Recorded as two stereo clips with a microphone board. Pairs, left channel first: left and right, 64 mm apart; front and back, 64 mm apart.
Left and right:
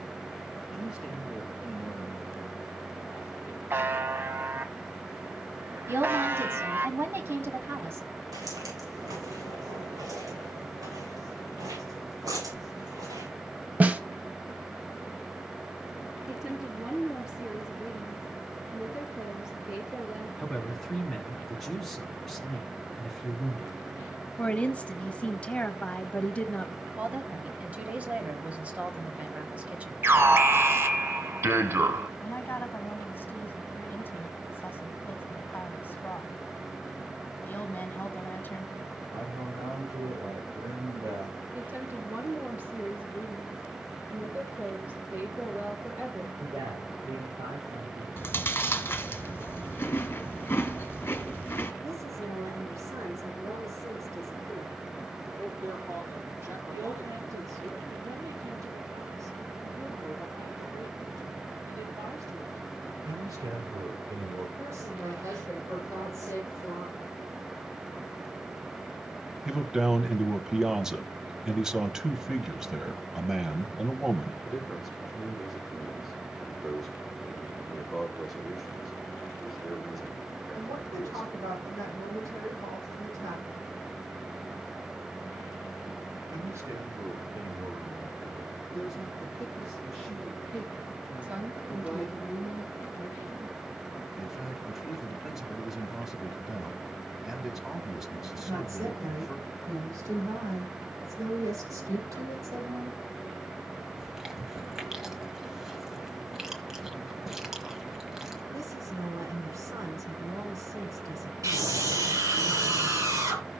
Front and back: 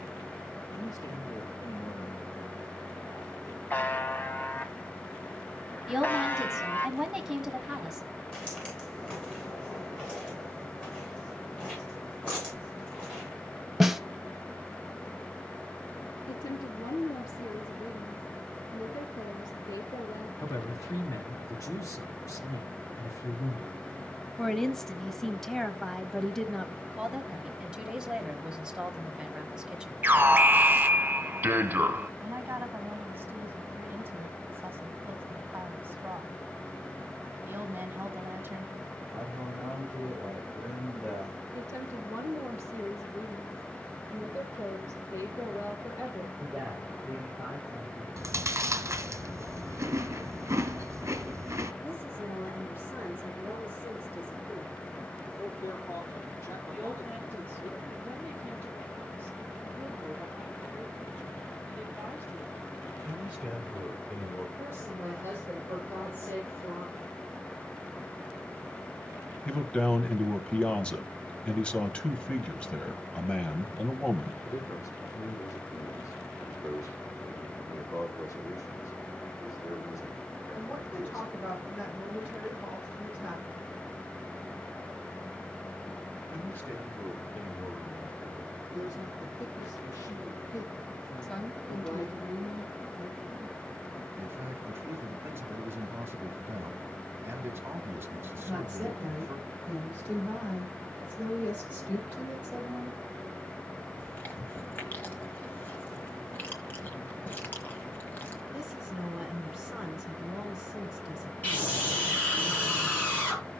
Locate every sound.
0.7 s a man speaking: 10° right, 4.5 m; by 3.6 s 35° right, 5 m
3.7 s a buzzer: 50° right, 0.8 m
5.9 s a woman speaking: 100° right, 1.6 m
8.3 s footsteps: 75° right, 7.5 m; by 13.3 s 70° right, 12 m
13.8 s a snare drum: 100° right, 0.8 m
16.3 s a woman speaking: 10° right, 4.5 m
20.4 s a man speaking: 5° left, 2.5 m
24.4 s a woman speaking: 70° left, 0.9 m
26.9 s a woman speaking: 120° right, 1.3 m
30.0 s an alarm: 125° right, 1.3 m
32.2 s a woman speaking: 140° left, 1.8 m
39.1 s a man speaking: 75° right, 5 m
41.5 s a woman speaking: 30° right, 5.5 m
46.4 s a man speaking: 85° right, 8 m
48.2 s chewing: 140° left, 1.4 m
51.8 s a woman speaking: 50° right, 9.5 m
55.2 s a man speaking: 40° right, 6 m
56.7 s a woman speaking: 70° right, 4 m
63.0 s a man speaking: 70° right, 7 m
64.6 s a woman speaking: 50° right, 8 m
69.5 s a man speaking: 25° right, 0.9 m
74.5 s a man speaking: straight ahead, 3.5 m
80.5 s a woman speaking: 65° right, 8 m
86.3 s a man speaking: 55° right, 3.5 m
88.7 s a man speaking: 5° right, 2.5 m
91.2 s a woman speaking: 60° right, 1.2 m
94.2 s a man speaking: 170° right, 1.2 m
98.4 s a woman speaking: 65° right, 8.5 m
104.0 s chewing: 10° right, 1.3 m
108.5 s a woman speaking: 95° right, 2.5 m
111.4 s a scream: 65° right, 6 m